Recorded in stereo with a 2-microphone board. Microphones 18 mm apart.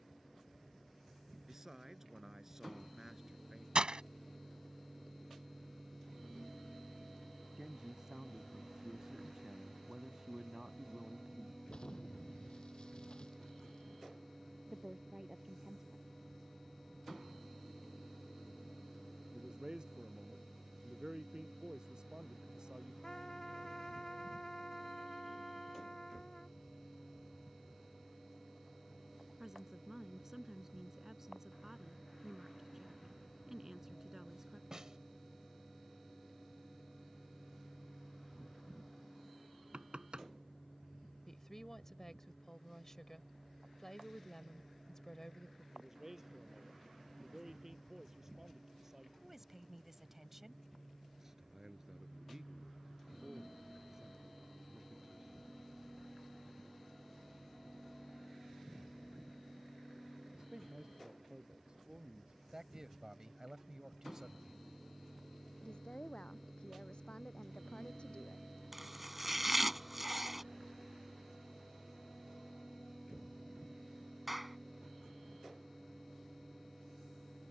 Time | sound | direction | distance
1.5 | a man speaking | 25° right (ahead or behind) | ?
3.8 | breaking glass | 60° right (ahead or behind) | ?
7.6 | a man speaking | 30° right (ahead or behind) | ?
11.7 | an explosion | 55° left (ahead or behind) | ?
14.7 | a woman speaking | 30° right (ahead or behind) | ?
19.3 | a man speaking | 45° right (ahead or behind) | ?
23.0 | a trumpet | 35° left (ahead or behind) | ?
29.4 | a woman speaking | 25° right (ahead or behind) | ?
34.7 | a snare drum | 35° right (ahead or behind) | ?
39.7 | knocking | 70° right (ahead or behind) | ?
41.3 | a woman speaking | 25° left (ahead or behind) | ?
45.7 | a man speaking | 20° right (ahead or behind) | ?
49.2 | a woman speaking | 15° right (ahead or behind) | ?
51.2 | a man speaking | 25° right (ahead or behind) | ?
60.3 | a man speaking | 55° right (ahead or behind) | ?
62.5 | a man speaking | 30° right (ahead or behind) | ?
65.6 | a woman speaking | 70° left (ahead or behind) | ?
68.7 | chopping | 10° right (ahead or behind) | ?
74.3 | a clap | 5° right (ahead or behind) | ?